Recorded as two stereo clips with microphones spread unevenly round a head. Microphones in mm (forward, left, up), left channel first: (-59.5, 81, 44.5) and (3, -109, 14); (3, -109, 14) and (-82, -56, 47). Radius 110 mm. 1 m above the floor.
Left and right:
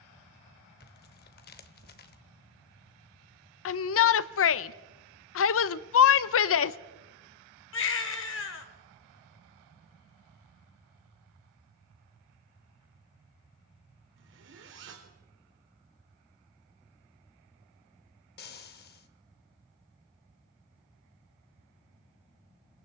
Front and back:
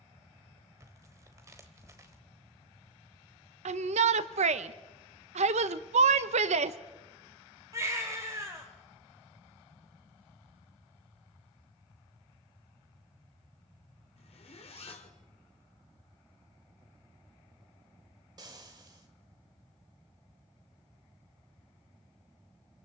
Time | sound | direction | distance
0.8 | tearing paper | 100° left | 1.0 m
3.6 | a shout | 120° left | 0.6 m
7.7 | a baby crying | 75° left | 1.5 m
14.2 | a zipper | 40° right | 3 m
18.4 | frying | 115° left | 1.0 m